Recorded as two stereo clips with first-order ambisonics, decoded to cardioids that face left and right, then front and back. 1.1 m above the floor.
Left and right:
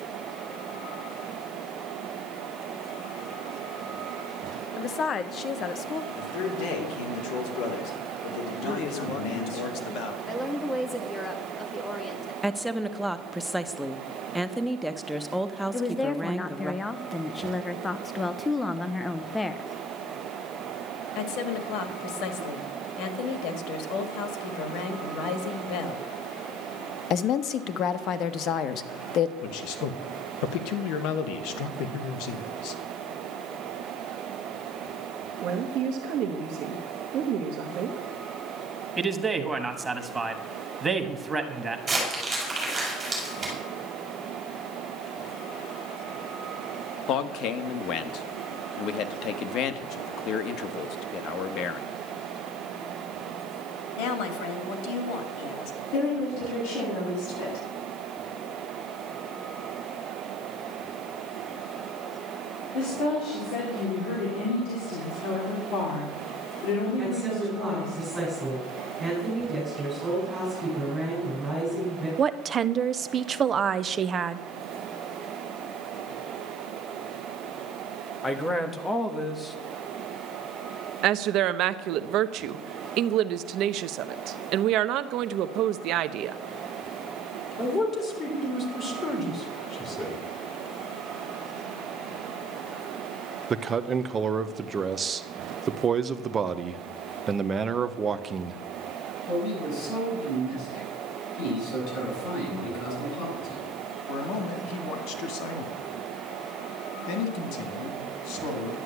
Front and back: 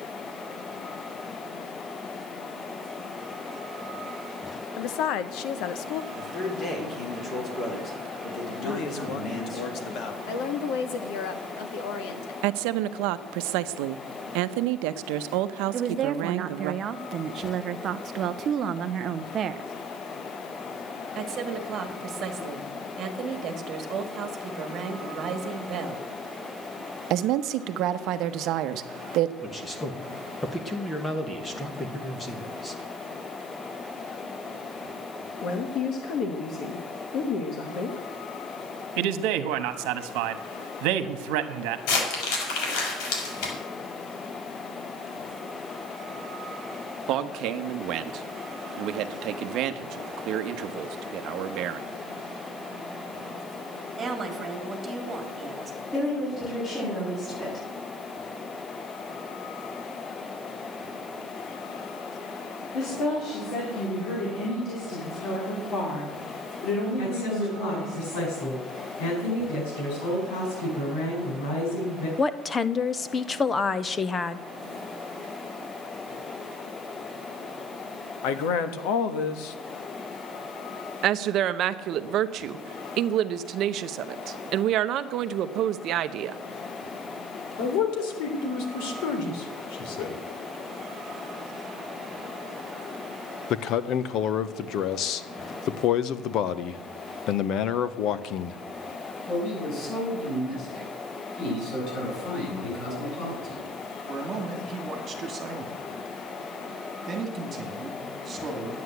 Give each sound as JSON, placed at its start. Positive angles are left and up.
{"t": 4.8, "sound": "a woman speaking", "azimuth_deg": 30, "distance_m": 0.7}
{"t": 6.1, "sound": "a man speaking", "azimuth_deg": 70, "distance_m": 3.0}
{"t": 8.6, "sound": "a man speaking", "azimuth_deg": 50, "distance_m": 1.7}
{"t": 10.3, "sound": "a woman speaking", "azimuth_deg": 10, "distance_m": 1.7}
{"t": 12.4, "sound": "a woman speaking", "azimuth_deg": 180, "distance_m": 0.7}
{"t": 15.7, "sound": "a woman speaking", "azimuth_deg": 160, "distance_m": 0.5}
{"t": 21.1, "sound": "a woman speaking", "azimuth_deg": 125, "distance_m": 1.7}
{"t": 27.1, "sound": "a woman speaking", "azimuth_deg": 140, "distance_m": 0.8}
{"t": 29.4, "sound": "a man speaking", "azimuth_deg": 80, "distance_m": 1.1}
{"t": 35.4, "sound": "a woman speaking", "azimuth_deg": -45, "distance_m": 1.3}
{"t": 39.0, "sound": "a man speaking", "azimuth_deg": -170, "distance_m": 1.2}
{"t": 41.9, "sound": "crumpling", "azimuth_deg": -10, "distance_m": 6.0}
{"t": 47.1, "sound": "a man speaking", "azimuth_deg": 135, "distance_m": 0.9}
{"t": 54.0, "sound": "a woman speaking", "azimuth_deg": 105, "distance_m": 2.5}
{"t": 55.9, "sound": "a woman speaking", "azimuth_deg": 70, "distance_m": 9.5}
{"t": 62.7, "sound": "a woman speaking", "azimuth_deg": 55, "distance_m": 3.0}
{"t": 67.0, "sound": "a woman speaking", "azimuth_deg": -15, "distance_m": 6.0}
{"t": 72.2, "sound": "a woman speaking", "azimuth_deg": -55, "distance_m": 0.6}
{"t": 78.2, "sound": "a man speaking", "azimuth_deg": 10, "distance_m": 1.4}
{"t": 81.0, "sound": "a woman speaking", "azimuth_deg": -130, "distance_m": 0.7}
{"t": 87.6, "sound": "a man speaking", "azimuth_deg": 20, "distance_m": 3.0}
{"t": 93.5, "sound": "a man speaking", "azimuth_deg": -30, "distance_m": 0.7}
{"t": 99.3, "sound": "a man speaking", "azimuth_deg": 50, "distance_m": 9.5}
{"t": 104.1, "sound": "a man speaking", "azimuth_deg": 115, "distance_m": 2.0}